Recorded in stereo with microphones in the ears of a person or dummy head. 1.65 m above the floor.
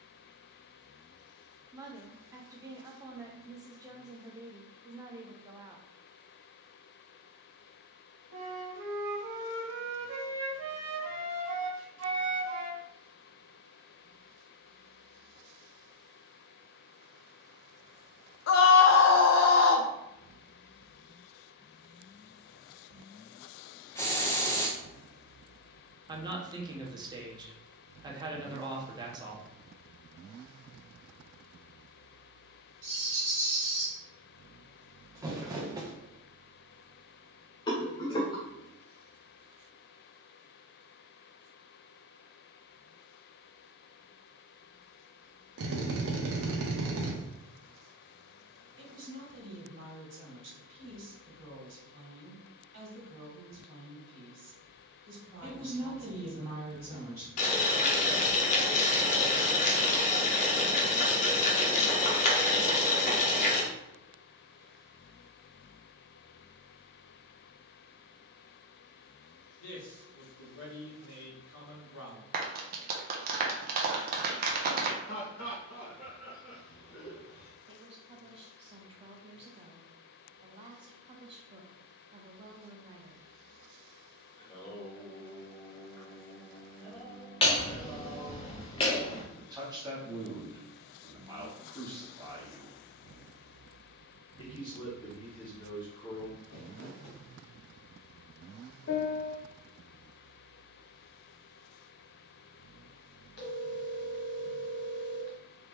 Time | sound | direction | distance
1.7 | a woman speaking | 15° right (ahead or behind) | 0.6 m
8.3 | a flute | 80° right | 1.0 m
18.5 | a scream | 70° left (ahead or behind) | 0.5 m
23.9 | a hiss | 15° left (ahead or behind) | 0.6 m
26.1 | a man speaking | 25° right (ahead or behind) | 1.0 m
32.8 | a rattle | 40° right (ahead or behind) | 0.7 m
35.1 | crumpling | 15° right (ahead or behind) | 0.7 m
37.7 | a rattle | 25° left (ahead or behind) | 0.8 m
45.6 | a drill | 80° right | 0.8 m
48.8 | a woman speaking | 70° right (ahead or behind) | 1.6 m
55.4 | a woman speaking | 30° right (ahead or behind) | 1.6 m
57.4 | boiling | 40° left (ahead or behind) | 1.0 m
69.6 | a man speaking | 75° left (ahead or behind) | 1.0 m
72.3 | a clap | 55° right (ahead or behind) | 0.7 m
75.0 | laughter | 70° left (ahead or behind) | 1.4 m
77.7 | a woman speaking | 25° right (ahead or behind) | 0.8 m
84.4 | singing | 15° left (ahead or behind) | 1.5 m
87.4 | hammering | 30° left (ahead or behind) | 0.6 m
89.3 | a man speaking | 15° right (ahead or behind) | 1.2 m
94.4 | a man speaking | 30° left (ahead or behind) | 1.2 m
96.4 | crumpling | 75° left (ahead or behind) | 1.0 m
98.9 | a piano | 60° left (ahead or behind) | 0.5 m
103.4 | a phone ringing | 60° left (ahead or behind) | 1.4 m